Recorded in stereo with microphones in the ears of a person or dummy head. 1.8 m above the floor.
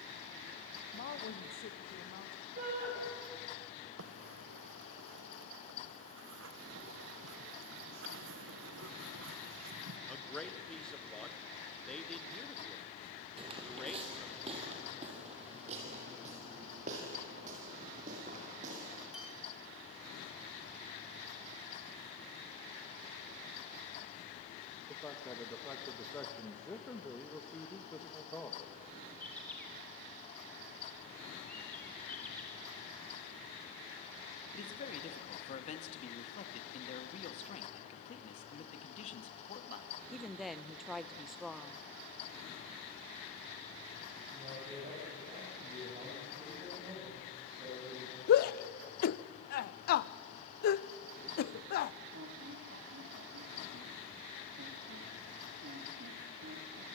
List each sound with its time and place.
0.9 s a woman speaking: 40° left (ahead or behind), 1.8 m; by 2.4 s 45° left (ahead or behind), 3 m
2.6 s a shout: 45° right (ahead or behind), 7 m
4.0 s a bird: 75° right (ahead or behind), 1.5 m
10.1 s a man speaking: 10° left (ahead or behind), 1.5 m
13.4 s footsteps: 25° right (ahead or behind), 3 m; by 19.0 s 45° right (ahead or behind), 5.5 m
19.1 s a bell: centre (ahead or behind), 0.6 m
24.9 s a man speaking: 15° left (ahead or behind), 1.8 m
29.2 s a bird: 5° left (ahead or behind), 3 m
34.5 s a man speaking: 45° left (ahead or behind), 2.5 m
40.1 s a woman speaking: 5° left (ahead or behind), 1.2 m
44.3 s a man speaking: 30° right (ahead or behind), 10 m
48.3 s a shout: 45° left (ahead or behind), 0.7 m
52.1 s a squeak: 50° right (ahead or behind), 3 m